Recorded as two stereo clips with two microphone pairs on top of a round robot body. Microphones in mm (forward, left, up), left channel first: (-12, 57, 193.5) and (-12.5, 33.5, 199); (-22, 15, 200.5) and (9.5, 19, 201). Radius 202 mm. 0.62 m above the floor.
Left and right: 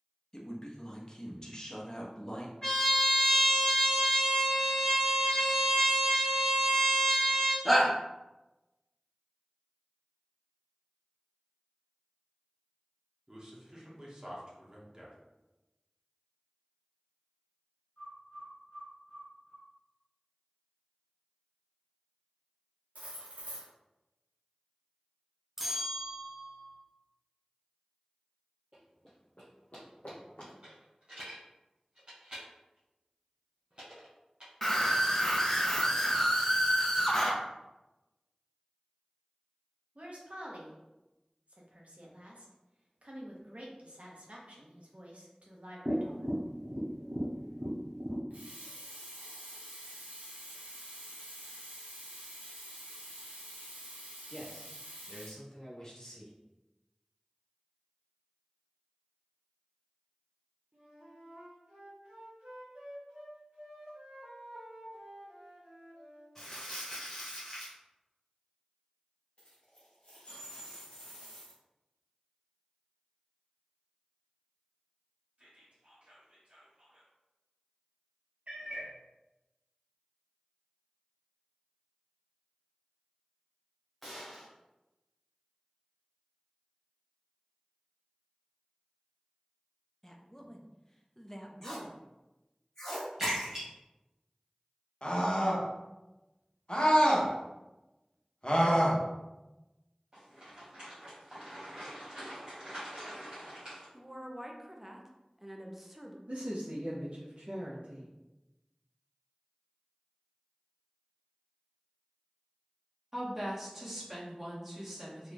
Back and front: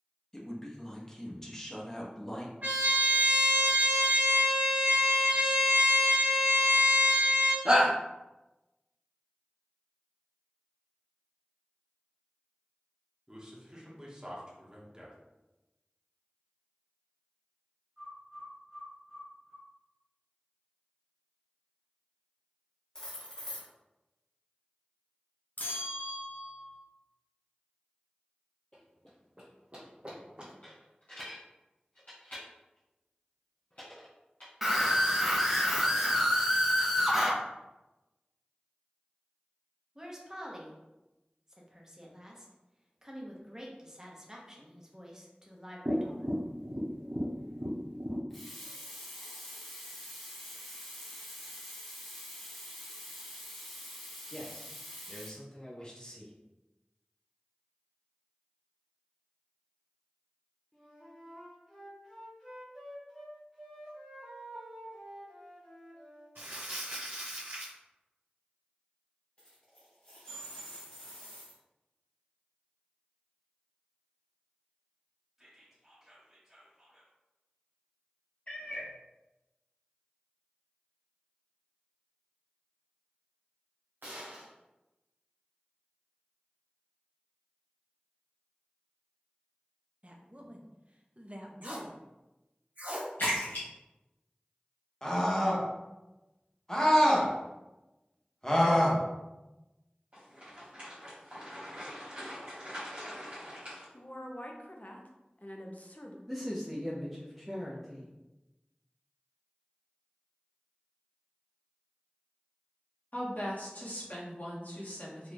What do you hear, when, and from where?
0.3 s a woman speaking: 120° left, 1.1 m
2.6 s a trumpet: 30° left, 1.5 m
7.7 s a shout: 25° left, 1.1 m
13.3 s a man speaking: 35° right, 1.3 m
18.0 s a bird: 95° left, 1.3 m
22.9 s cutlery clinking: 100° right, 0.7 m
25.6 s a bell: 175° right, 0.8 m
28.7 s running footsteps: 110° right, 0.7 m; by 30.5 s 60° left, 1.6 m
30.6 s a dropped coin: 130° right, 0.8 m
34.6 s a scream: 95° left, 0.9 m
40.0 s a woman speaking: 60° right, 1.0 m
45.9 s tapping: 35° right, 0.5 m
48.3 s a running tap: 85° right, 0.9 m
54.3 s a man speaking: 130° left, 1.5 m
60.7 s a flute: 90° right, 0.7 m
66.3 s crumpling: 15° left, 0.7 m
69.4 s a dropped coin: 135° left, 0.8 m
75.4 s whispering: 70° right, 1.6 m
78.5 s a cat meowing: 120° right, 0.5 m
84.0 s a gunshot: straight ahead, 0.6 m
90.0 s a woman speaking: 45° left, 0.8 m
91.6 s tape being pulled: 30° left, 1.4 m
93.2 s a splash: 160° right, 1.2 m
95.0 s a scream: 120° left, 1.2 m
100.1 s a rattle: 40° right, 1.2 m
103.9 s a woman speaking: straight behind, 0.8 m
106.3 s a man speaking: 85° right, 0.9 m
113.1 s a woman speaking: 175° right, 1.5 m